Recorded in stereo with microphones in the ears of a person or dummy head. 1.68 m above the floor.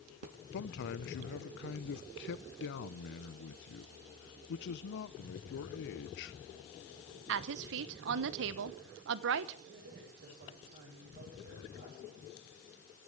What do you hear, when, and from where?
0.5 s a man speaking: 55° left (ahead or behind), 1.0 m
7.3 s a woman speaking: 60° right (ahead or behind), 1.0 m
9.7 s a man speaking: 55° right (ahead or behind), 9 m